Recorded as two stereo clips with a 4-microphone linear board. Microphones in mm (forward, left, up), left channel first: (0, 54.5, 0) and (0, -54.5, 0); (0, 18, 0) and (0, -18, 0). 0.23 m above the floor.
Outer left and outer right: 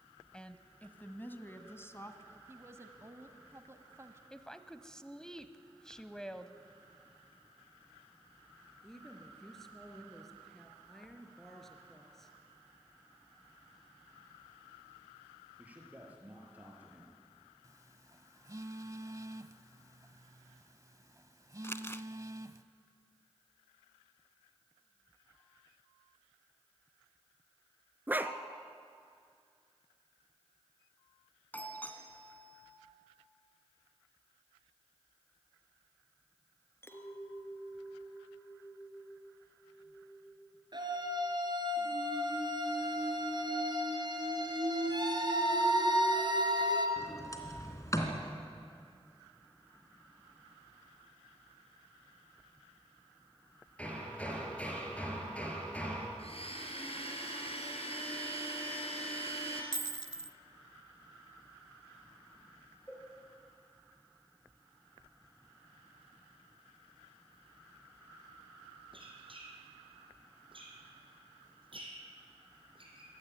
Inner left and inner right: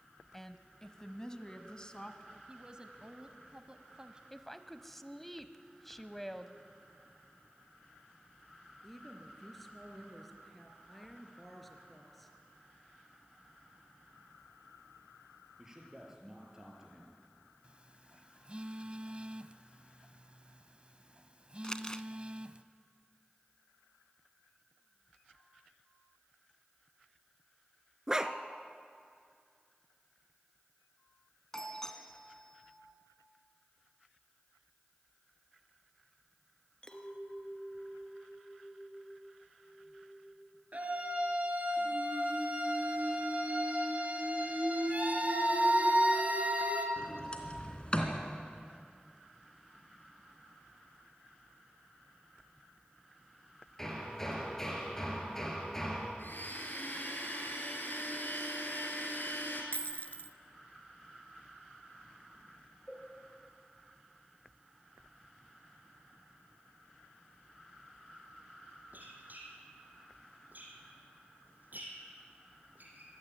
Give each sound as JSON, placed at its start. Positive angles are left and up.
{"t": 0.3, "sound": "a woman speaking", "side_deg": 10, "distance_m": 1.2}
{"t": 2.5, "sound": "a woman speaking", "side_deg": -25, "distance_m": 1.0}
{"t": 4.3, "sound": "a woman speaking", "side_deg": 5, "distance_m": 1.0}
{"t": 8.8, "sound": "a woman speaking", "side_deg": 5, "distance_m": 3.5}
{"t": 15.6, "sound": "a man speaking", "side_deg": -15, "distance_m": 5.5}
{"t": 17.6, "sound": "a phone buzzing", "side_deg": -30, "distance_m": 0.8}
{"t": 21.6, "sound": "crumpling", "side_deg": 25, "distance_m": 0.6}
{"t": 28.1, "sound": "a dog barking", "side_deg": -15, "distance_m": 1.1}
{"t": 31.5, "sound": "a doorbell", "side_deg": 15, "distance_m": 2.5}
{"t": 36.8, "sound": "a clink", "side_deg": 20, "distance_m": 2.0}
{"t": 40.7, "sound": "a scream", "side_deg": -40, "distance_m": 4.0}
{"t": 47.0, "sound": "a sliding door", "side_deg": 30, "distance_m": 3.0}
{"t": 53.8, "sound": "hammering", "side_deg": 10, "distance_m": 4.5}
{"t": 56.2, "sound": "a blender", "side_deg": 60, "distance_m": 4.0}
{"t": 59.7, "sound": "a dropped coin", "side_deg": 50, "distance_m": 0.6}
{"t": 62.9, "sound": "a cowbell", "side_deg": 15, "distance_m": 6.0}
{"t": 68.9, "sound": "a squeak", "side_deg": -50, "distance_m": 3.5}